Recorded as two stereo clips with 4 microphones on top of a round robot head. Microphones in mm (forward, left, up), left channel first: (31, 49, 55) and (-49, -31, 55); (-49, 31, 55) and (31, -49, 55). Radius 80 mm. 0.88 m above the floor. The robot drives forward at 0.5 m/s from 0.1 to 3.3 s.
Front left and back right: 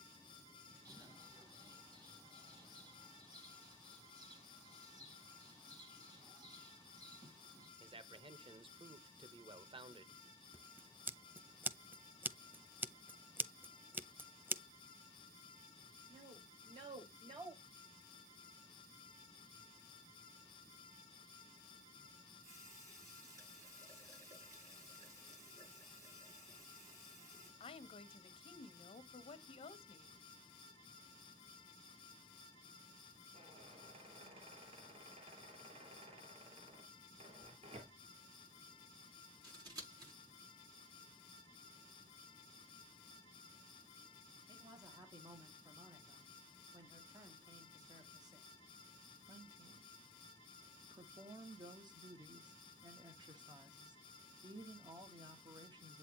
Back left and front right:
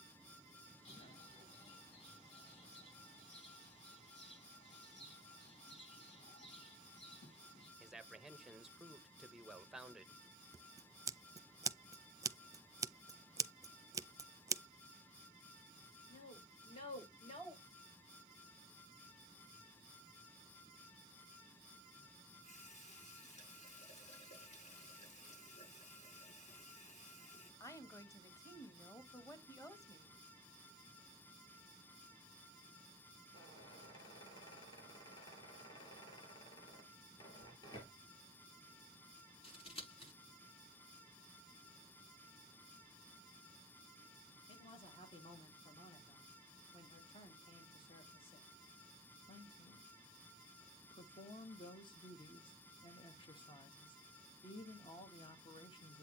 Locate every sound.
0.8 s a bird: 170° left, 6 m
7.8 s a man speaking: 130° right, 0.9 m
10.5 s scissors: 75° right, 0.6 m
16.1 s a woman speaking: 175° left, 6.5 m
22.4 s a running tap: 160° left, 7 m
27.6 s a woman speaking: 75° left, 1.1 m
33.3 s a squeak: 170° right, 1.6 m
39.4 s scissors: 170° left, 6.5 m
44.5 s a man speaking: 170° left, 1.8 m
49.3 s a woman speaking: 175° left, 1.2 m